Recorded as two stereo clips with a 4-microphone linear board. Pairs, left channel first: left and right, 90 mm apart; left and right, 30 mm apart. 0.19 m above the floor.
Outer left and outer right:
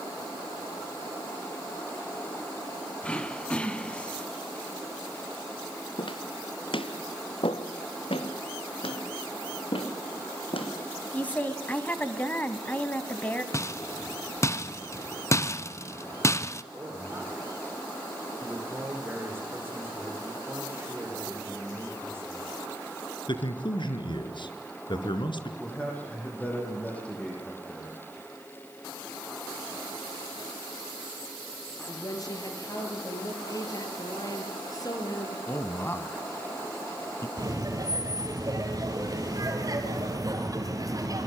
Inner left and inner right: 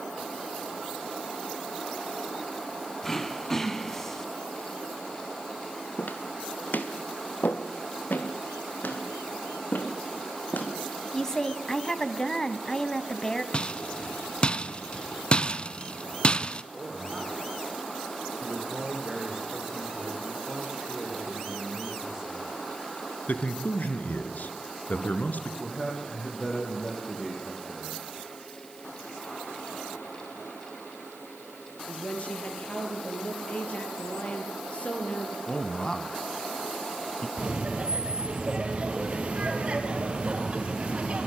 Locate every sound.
3.0 s throat clearing: 10° left (ahead or behind), 1.0 m
6.0 s footsteps: 65° left (ahead or behind), 1.9 m; by 10.7 s 85° left, 5 m
11.1 s a woman speaking: 20° left (ahead or behind), 1.7 m
13.5 s a rattle: 35° left (ahead or behind), 0.7 m
16.7 s a man speaking: 25° right (ahead or behind), 9.5 m
23.3 s a man speaking: 60° left (ahead or behind), 3 m
25.6 s a man speaking: 15° left (ahead or behind), 8.5 m
31.9 s a woman speaking: 45° left (ahead or behind), 5 m
35.5 s a man speaking: 25° left (ahead or behind), 1.1 m
37.4 s laughter: 40° right (ahead or behind), 4 m